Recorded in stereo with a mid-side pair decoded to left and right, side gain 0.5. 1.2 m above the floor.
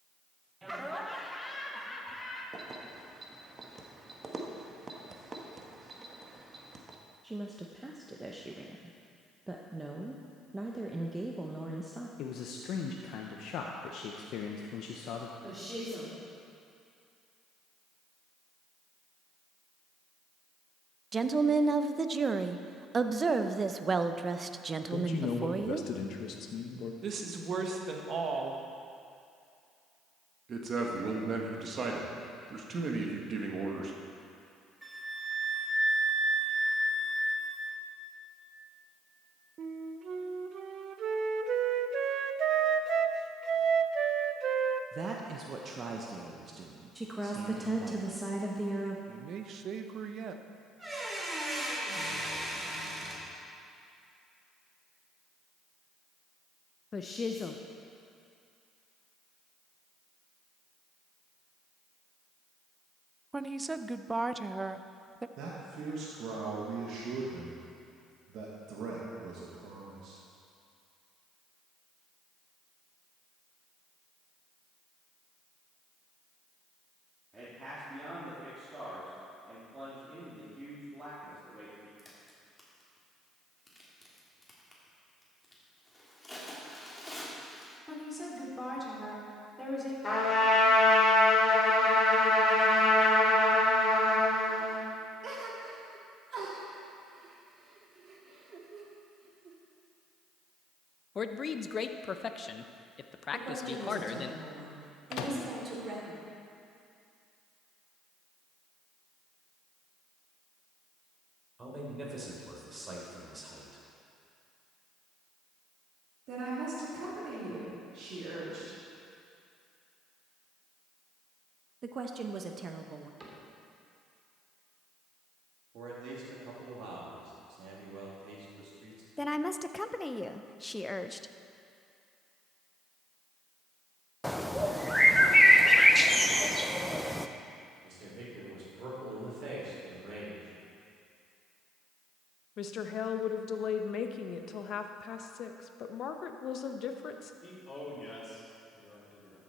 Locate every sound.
0.6 s laughter: 20° right, 1.1 m; by 2.4 s 25° left, 3 m
2.5 s keys jangling: 30° right, 1.3 m
7.2 s a woman speaking: 15° right, 0.8 m
12.2 s a man speaking: 70° left, 0.8 m
15.4 s a woman speaking: straight ahead, 3 m
21.1 s a woman speaking: 35° right, 0.7 m
24.9 s a man speaking: 60° left, 1.0 m
27.0 s a woman speaking: 50° right, 1.4 m
30.5 s a man speaking: 45° right, 1.6 m
34.8 s a flute: 10° right, 1.2 m
39.6 s a flute: 55° right, 0.5 m
44.9 s a man speaking: 45° right, 1.0 m
47.0 s a woman speaking: 10° right, 1.2 m
49.1 s a man speaking: 60° right, 0.8 m
50.8 s a squeak: 20° right, 3 m
56.9 s a woman speaking: 35° left, 0.6 m
63.3 s a woman speaking: 20° right, 0.6 m
65.4 s a man speaking: 70° right, 1.7 m
77.3 s a man speaking: 25° right, 3 m
82.0 s a crack: 10° left, 3 m
87.9 s a woman speaking: straight ahead, 3.5 m
90.0 s a trumpet: 25° left, 3.5 m
95.2 s a gasp: 50° right, 1.8 m
101.2 s a man speaking: 40° left, 0.7 m
103.3 s a woman speaking: 35° right, 3.5 m
105.1 s a microwave: 70° left, 0.8 m
111.6 s a man speaking: 30° right, 3.5 m
116.3 s a woman speaking: 65° right, 3 m
121.8 s a woman speaking: 45° right, 0.8 m
123.2 s a cupboard door: 35° right, 2.5 m
125.7 s a man speaking: 70° right, 2.5 m
129.2 s a woman speaking: 10° left, 0.6 m
134.2 s a bird: 5° left, 0.6 m
137.8 s a man speaking: 60° right, 4 m
142.6 s a woman speaking: 60° left, 0.8 m
147.4 s a man speaking: 25° left, 4 m